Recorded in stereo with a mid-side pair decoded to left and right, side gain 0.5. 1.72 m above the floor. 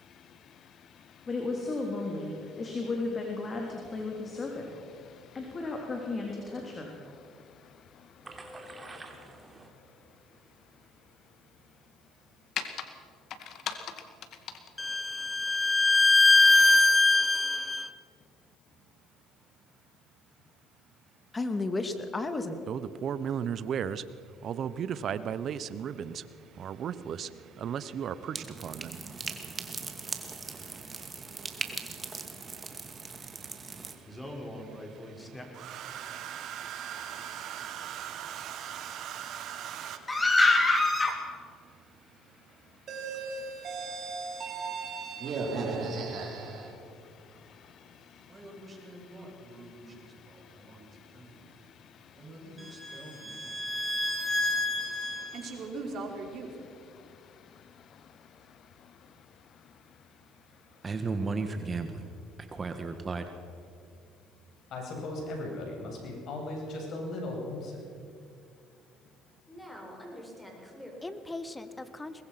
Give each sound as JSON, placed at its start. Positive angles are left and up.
{"t": 1.3, "sound": "a woman speaking", "azimuth_deg": 30, "distance_m": 3.5}
{"t": 8.2, "sound": "a splash", "azimuth_deg": -25, "distance_m": 3.0}
{"t": 12.6, "sound": "typing on a keyboard", "azimuth_deg": 60, "distance_m": 2.0}
{"t": 14.8, "sound": "a violin", "azimuth_deg": 10, "distance_m": 1.3}
{"t": 21.3, "sound": "a woman speaking", "azimuth_deg": 20, "distance_m": 2.5}
{"t": 22.7, "sound": "a man speaking", "azimuth_deg": -55, "distance_m": 1.0}
{"t": 28.4, "sound": "dripping", "azimuth_deg": -30, "distance_m": 2.5}
{"t": 34.1, "sound": "a man speaking", "azimuth_deg": 15, "distance_m": 5.5}
{"t": 35.5, "sound": "a hair dryer", "azimuth_deg": -65, "distance_m": 1.6}
{"t": 40.1, "sound": "a scream", "azimuth_deg": 20, "distance_m": 3.0}
{"t": 42.9, "sound": "a doorbell", "azimuth_deg": -55, "distance_m": 4.5}
{"t": 48.3, "sound": "a man speaking", "azimuth_deg": -25, "distance_m": 9.5}
{"t": 52.6, "sound": "a violin", "azimuth_deg": -5, "distance_m": 7.0}
{"t": 55.3, "sound": "a woman speaking", "azimuth_deg": -55, "distance_m": 4.5}
{"t": 60.8, "sound": "a man speaking", "azimuth_deg": -30, "distance_m": 1.5}
{"t": 64.7, "sound": "a man speaking", "azimuth_deg": 55, "distance_m": 9.0}
{"t": 69.5, "sound": "a woman speaking", "azimuth_deg": 5, "distance_m": 7.5}
{"t": 71.0, "sound": "a woman speaking", "azimuth_deg": 15, "distance_m": 1.6}